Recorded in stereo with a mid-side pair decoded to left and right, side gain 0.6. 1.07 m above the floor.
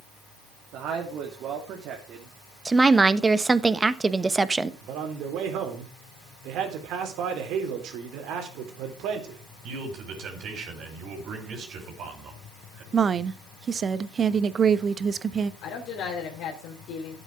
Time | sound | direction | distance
0.7 | a man speaking | 60° right | 2.5 m
2.6 | a woman speaking | 20° right | 1.0 m
4.8 | a man speaking | 65° right | 3.5 m
9.6 | a man speaking | 60° right | 4.5 m
12.9 | a woman speaking | 35° right | 1.0 m
15.6 | a woman speaking | 65° left | 3.5 m